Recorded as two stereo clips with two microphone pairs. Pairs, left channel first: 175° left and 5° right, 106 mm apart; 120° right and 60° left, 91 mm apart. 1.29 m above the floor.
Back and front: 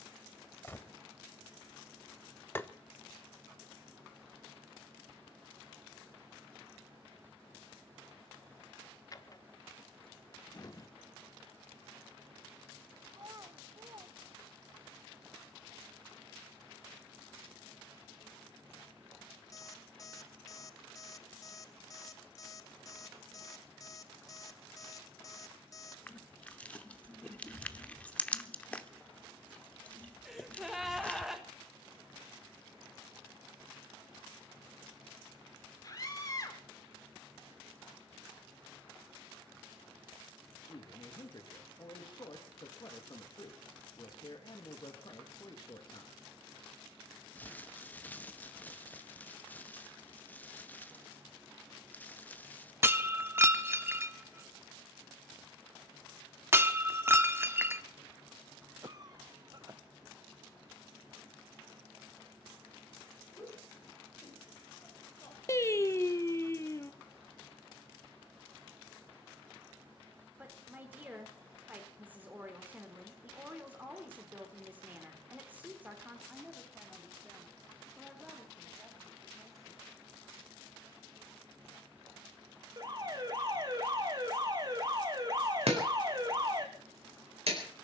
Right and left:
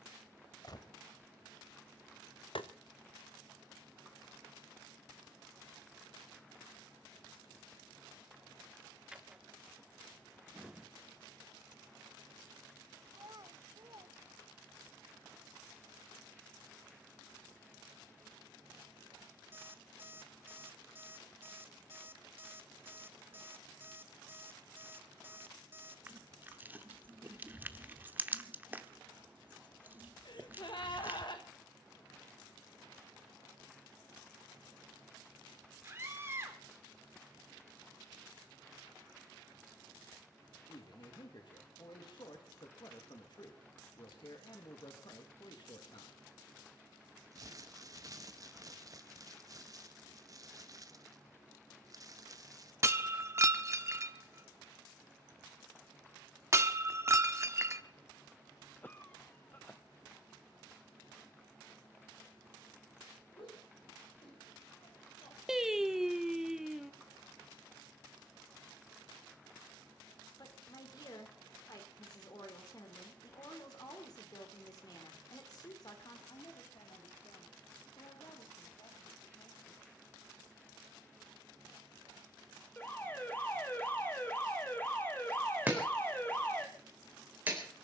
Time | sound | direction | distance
0.6 | a gunshot | 125° right | 1.5 m
2.5 | tapping | 120° right | 0.9 m
9.1 | a drawer | 140° left | 1.1 m
13.1 | a child speaking | 40° left | 1.0 m
19.5 | an alarm clock | 125° left | 1.2 m
26.1 | crushing | 110° left | 1.0 m
30.2 | a gasp | 95° right | 1.6 m
35.8 | a scream | 120° left | 4 m
40.7 | a man speaking | 145° right | 2.5 m
47.3 | crumpling | 105° left | 0.9 m
52.8 | breaking glass | 45° left | 0.9 m
58.8 | a cough | 55° right | 1.0 m
63.4 | a shout | 125° right | 7 m
65.5 | singing | 140° left | 1.0 m
70.4 | a woman speaking | 80° right | 4 m
76.3 | a woman speaking | 95° right | 3 m
82.8 | an alarm | 55° right | 2.5 m
85.7 | chopping | 5° right | 4.5 m